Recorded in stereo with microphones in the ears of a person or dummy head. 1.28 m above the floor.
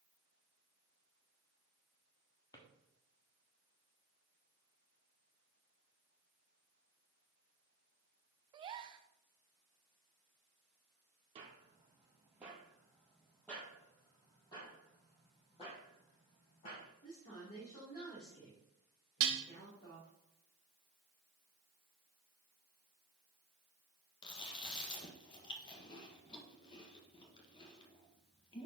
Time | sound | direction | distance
2.5 | a drawer | 20° left (ahead or behind) | 1.2 m
8.5 | a gasp | 25° right (ahead or behind) | 0.6 m
11.3 | footsteps | 30° right (ahead or behind) | 2 m
17.0 | a woman speaking | 35° left (ahead or behind) | 3 m
19.2 | dishes clattering | 60° right (ahead or behind) | 1.0 m
24.2 | chewing | 25° left (ahead or behind) | 1.5 m